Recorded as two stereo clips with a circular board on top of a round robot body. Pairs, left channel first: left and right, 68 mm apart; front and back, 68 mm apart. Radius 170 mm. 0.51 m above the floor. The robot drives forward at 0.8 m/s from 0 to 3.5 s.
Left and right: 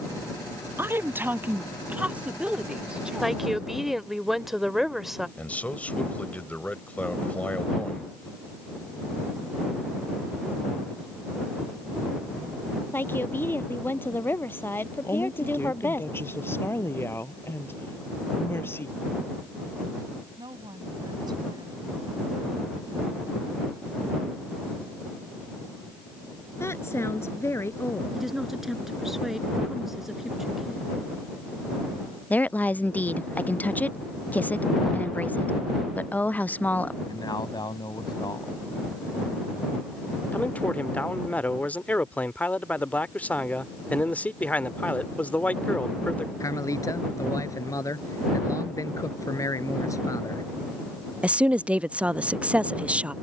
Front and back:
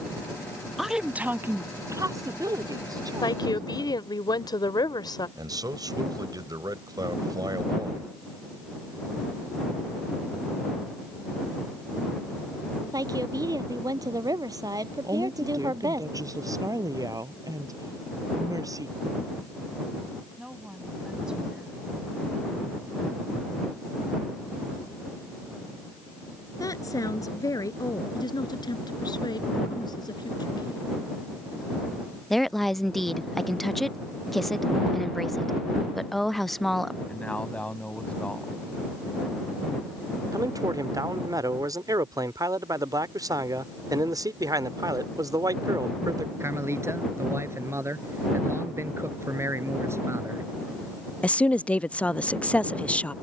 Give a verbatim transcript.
I am talking possibilities. Psyche obediently went to the riverside. And so swiftly did the red cloud fly along. Psyche obediently went to the riverside, prepared to do her best. Duchess of Snarleyow and Mercy. No one understands. That sounds very old. It is not attempt to persuade the promises of future years. There it lies indeed. I can touch it, kiss it, and embrace it. But oh, how small. And now thou knowest all. Coming toward him down the meadow was an aeroplane piloted by the Black Usanga, and in the seat behind the pilot was the white girl who further... Carmelita, the wife and mother, had long been cook for Mary Moore's father. As soon as David saw the success of his shop,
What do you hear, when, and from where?
0.8 s a woman speaking: 90° right; by 3.6 s 170° right
3.2 s a woman speaking: 5° right
5.4 s a man speaking: 160° left
12.9 s a woman speaking: 150° left
15.0 s a woman speaking: 145° left
20.4 s a woman speaking: 100° right
26.6 s a woman speaking: 35° left
28.1 s a woman speaking: 5° right
32.3 s a woman speaking: 85° left
37.1 s a man speaking: 75° left
40.3 s a man speaking: 155° left
46.4 s a man speaking: 130° left
51.2 s a woman speaking: 45° right